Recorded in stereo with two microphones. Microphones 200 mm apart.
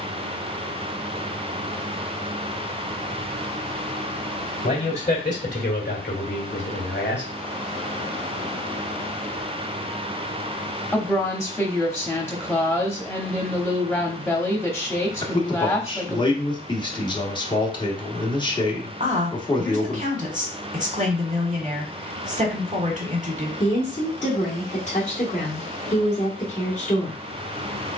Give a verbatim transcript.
Why do you expect this particular doctor will be visiting, I asked. A bronze figure of Santa Claus, and in the little round belly that shakes when he laughs. Like a laden with beasties on a small table in the shade ah, before the open. The Countess, exclaimed the millionaire, stepping forward to introduce. The instant Debray had touched the ground, he was at the carriage door.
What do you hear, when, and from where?
4.6 s a man speaking: 35° left (ahead or behind), 2.5 m; by 7.2 s 65° left (ahead or behind), 2 m
10.9 s a woman speaking: 5° left (ahead or behind), 0.9 m
15.2 s a man speaking: 25° left (ahead or behind), 1.1 m
19.0 s a woman speaking: 40° right (ahead or behind), 1.7 m
23.6 s a woman speaking: 35° left (ahead or behind), 1.4 m